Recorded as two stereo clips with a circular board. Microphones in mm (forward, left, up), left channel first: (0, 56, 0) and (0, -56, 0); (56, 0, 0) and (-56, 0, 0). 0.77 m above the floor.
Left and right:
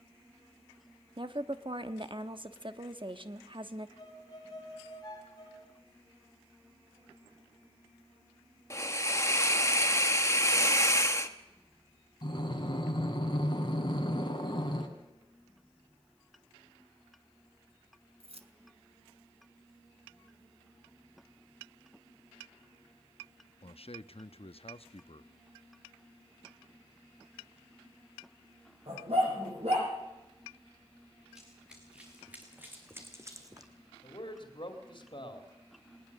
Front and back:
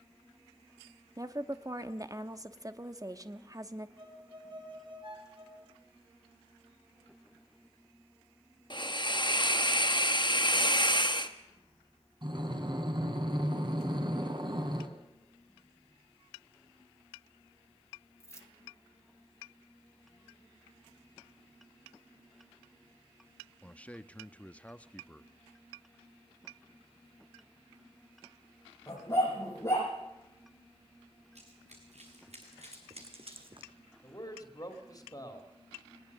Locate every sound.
1.2 s a woman speaking: 125° right, 1.1 m
4.0 s a violin: 140° left, 5.5 m
8.7 s a hiss: 35° left, 1.1 m
12.2 s breathing: 135° left, 2.5 m
18.2 s keys jangling: 65° right, 1.2 m
23.6 s a man speaking: 80° left, 0.8 m
28.9 s a dog barking: 65° right, 9.5 m
31.4 s running footsteps: 175° right, 5 m; by 33.7 s 140° right, 2 m
34.0 s a man speaking: 55° left, 2.5 m